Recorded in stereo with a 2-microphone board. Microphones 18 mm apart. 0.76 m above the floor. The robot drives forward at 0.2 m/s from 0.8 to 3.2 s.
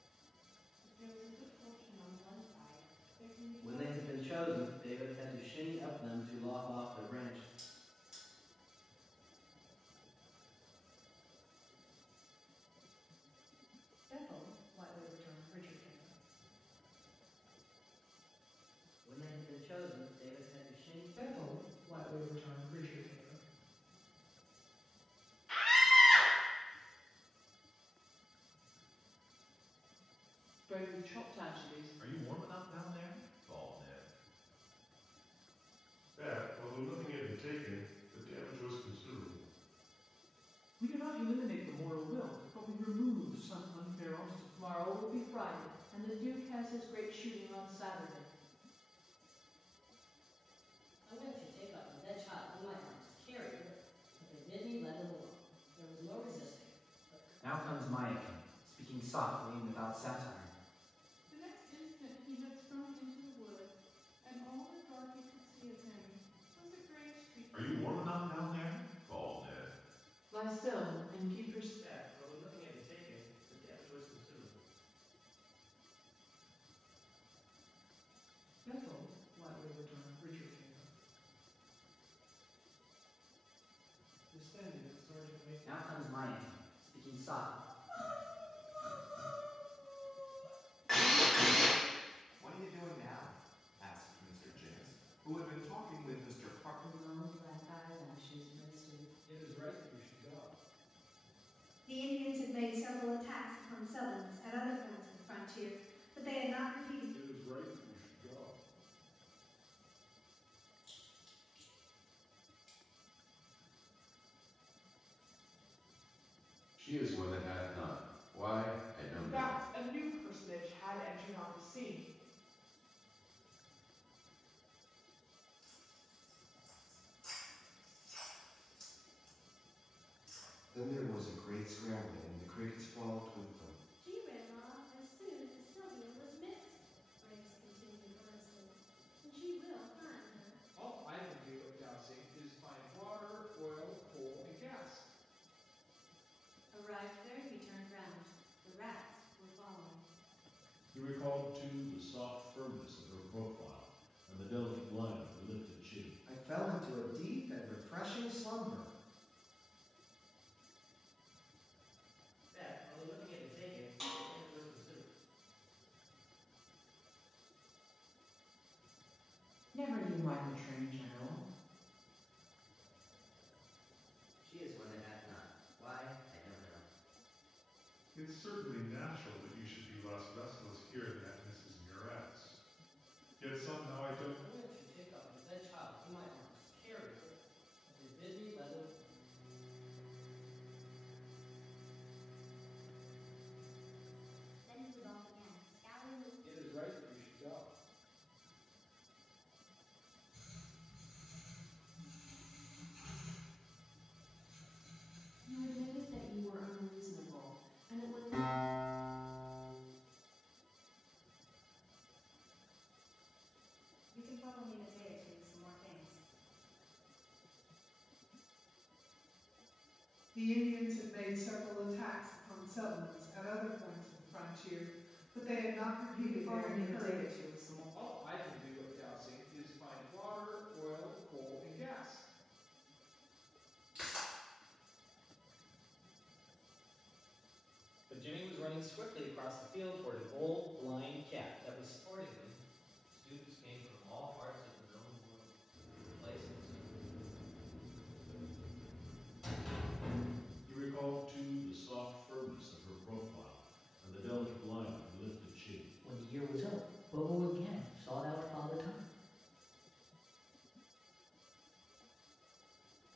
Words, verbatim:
When they had been chosen, David had to shinny up them to lop off their branches. Bethel, lightly returned Richard Taylor. When they had been chosen, David had to shinny. Bethel, lightly returned Richard Taylor. Bread with chopped anchovies. Are you warm enough down there? Oh, Ned. That, although nothing had been taken, the damage was considerable. We do not eliminate the moral will, but we remove some unfair obstacle. Tomorrow will be Friday, and the Duke has his great shooting on Saturday. I'm going to take up a dead child in my arms, carry her, but they bid me let her alone. There was no resisting. But... Now comes Maiakin, speaking softly and without satire. The next instant he had sprung into the wood, and all the dark you could see of him was a great street. Are you warm enough down there? Called Ned. Lie still and keep your step. Although nothing had been taken, the damage was considerable. Bethel, lightly returned Richard Taylor. The standing of Sergeant Mason. Now comes Maiakin, speaking softly. What are you doing now? Asked Mister Jinks, who had been talking with Mister Carpenter. The long black eyelashes rested. It is right that you should go. The Indians had made several attacks upon settlements at other points of the frontier, but they had not repeated. It is right that you should go. She is one that hath not. Why? I don't know. In fact, a new personage had entered on the scene. Then there was a great scrambling, and the crickets followed with them. She ran off as soon as Sylvia was missed, Grace continued earnestly. And she will find her. All I can do at dowsing is find water, oil, coal, and gas. Arrived there, he turned round. The rats were following. He recalled, too, the soft firmness of her profile and the delicate line of her lifted chin. I fell into a deep and refreshing slumber. That, although looking at the taken, the damage was considerable. Never you mind the train, General. She is one that hath not. Why? I don't know. It's certainly natural that you should be less restless here than at Missus Murat's. Yet somehow I don't... I'm going to pick up a dead child in my arms, carry her, but they bid me let her... Then he was off again, scouring the... It is right that you should go. You admitted that you were unreasonable, and it was... You can follow me in a day or two with some more things. The Indians had made several attacks upon settlements at other points of the frontier, but they had not repeated their encouragement. All I can do at dowsing is find water, oil, coal, and gas. But Jimmy was running swiftly across the field toward an old, blind cat that was sporting him. Students came from all parts of the known world, places. He recalled, too, the soft firmness of her profile and the delicate line of her lifted chin. When the year was up, Bobo again sought out Father Time.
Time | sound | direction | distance
0.8 | a woman speaking | 20° right (ahead or behind) | 1.4 m
3.6 | a man speaking | 25° right (ahead or behind) | 1.0 m
7.6 | a bell | 45° right (ahead or behind) | 1.4 m
14.1 | a woman speaking | 45° right (ahead or behind) | 1.8 m
19.1 | a man speaking | 30° left (ahead or behind) | 0.6 m
21.1 | a woman speaking | 45° right (ahead or behind) | 1.9 m
25.5 | a scream | 15° left (ahead or behind) | 0.8 m
30.7 | a woman speaking | 20° right (ahead or behind) | 1.5 m
32.0 | a man speaking | 25° right (ahead or behind) | 0.8 m
36.2 | a man speaking | 30° right (ahead or behind) | 1.8 m
40.8 | a man speaking | 10° left (ahead or behind) | 0.9 m
44.6 | a woman speaking | 25° left (ahead or behind) | 0.8 m
51.1 | a man speaking | 20° left (ahead or behind) | 1.3 m
57.4 | a man speaking | 15° right (ahead or behind) | 1.5 m
61.3 | a woman speaking | 10° right (ahead or behind) | 0.5 m
67.5 | a man speaking | 25° right (ahead or behind) | 1.2 m
70.3 | a woman speaking | 60° right (ahead or behind) | 1.5 m
71.8 | a man speaking | 5° right (ahead or behind) | 1.7 m
78.7 | a woman speaking | 60° right (ahead or behind) | 1.0 m
84.3 | a man speaking | 45° right (ahead or behind) | 0.8 m
85.7 | a man speaking | 20° right (ahead or behind) | 1.5 m
87.7 | crying | 25° right (ahead or behind) | 1.3 m
90.9 | a drill | 10° left (ahead or behind) | 1.0 m
92.4 | a man speaking | 45° left (ahead or behind) | 0.6 m
96.8 | a woman speaking | 20° right (ahead or behind) | 0.6 m
99.3 | a man speaking | 15° left (ahead or behind) | 0.9 m
101.9 | a woman speaking | 25° left (ahead or behind) | 1.1 m
107.1 | a man speaking | 20° right (ahead or behind) | 1.3 m
110.8 | a crack | 5° left (ahead or behind) | 1.2 m
116.8 | a man speaking | 5° right (ahead or behind) | 0.9 m
119.1 | a woman speaking | 45° right (ahead or behind) | 1.5 m
125.6 | tearing paper | 45° left (ahead or behind) | 1.1 m
130.7 | a man speaking | centre (ahead or behind) | 1.4 m
134.0 | a woman speaking | 30° left (ahead or behind) | 0.5 m
140.8 | a woman speaking | 25° right (ahead or behind) | 0.6 m
146.7 | a woman speaking | 15° left (ahead or behind) | 0.6 m
150.9 | a man speaking | 15° left (ahead or behind) | 0.6 m
156.3 | a man speaking | 20° right (ahead or behind) | 0.6 m
162.5 | a man speaking | 15° left (ahead or behind) | 1.1 m
164.0 | a snare drum | 5° left (ahead or behind) | 1.0 m
169.7 | a woman speaking | 50° left (ahead or behind) | 0.9 m
174.4 | a man speaking | 5° left (ahead or behind) | 1.5 m
178.2 | a man speaking | 25° left (ahead or behind) | 0.9 m
184.4 | a man speaking | 30° right (ahead or behind) | 1.6 m
188.9 | a microwave | 20° right (ahead or behind) | 0.8 m
194.7 | a woman speaking | 35° right (ahead or behind) | 0.9 m
196.4 | a man speaking | 55° right (ahead or behind) | 1.4 m
200.3 | writing | 55° right (ahead or behind) | 1.7 m
205.5 | a woman speaking | 15° right (ahead or behind) | 0.7 m
208.3 | a guitar | 70° right (ahead or behind) | 1.8 m
214.1 | a woman speaking | 20° left (ahead or behind) | 0.7 m
220.3 | a woman speaking | 25° left (ahead or behind) | 0.9 m
226.1 | a woman speaking | 60° right (ahead or behind) | 0.9 m
227.9 | a woman speaking | 15° left (ahead or behind) | 0.6 m
233.9 | a pop | 60° right (ahead or behind) | 1.9 m
238.1 | a man speaking | 25° right (ahead or behind) | 1.8 m
242.0 | a man speaking | 40° right (ahead or behind) | 1.8 m
245.7 | a sliding door | 5° left (ahead or behind) | 1.5 m
250.7 | a man speaking | 35° right (ahead or behind) | 1.7 m
256.0 | a man speaking | 10° right (ahead or behind) | 0.5 m